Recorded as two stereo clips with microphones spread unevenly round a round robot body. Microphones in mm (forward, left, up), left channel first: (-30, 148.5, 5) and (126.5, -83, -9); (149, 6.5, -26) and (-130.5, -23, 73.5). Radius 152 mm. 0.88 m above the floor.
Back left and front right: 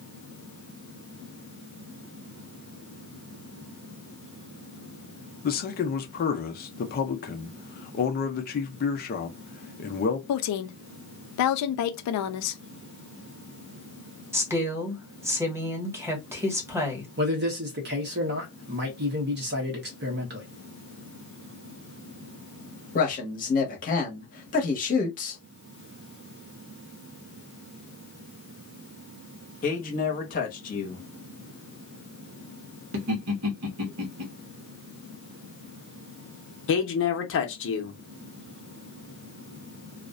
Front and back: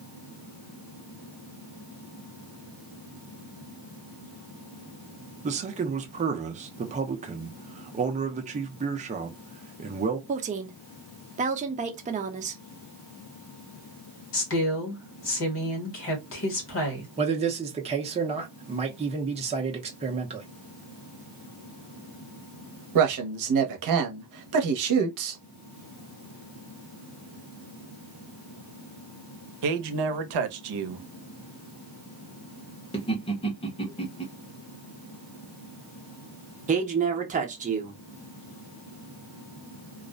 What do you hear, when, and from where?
5.4 s a man speaking: 105° left, 0.6 m
10.3 s a woman speaking: 110° left, 0.6 m
14.3 s a woman speaking: 25° left, 1.3 m
17.2 s a man speaking: 90° right, 0.6 m
22.9 s a man speaking: straight behind, 0.9 m
29.6 s a man speaking: 170° right, 0.7 m
32.9 s laughter: 50° right, 1.0 m
36.7 s a man speaking: 110° left, 0.8 m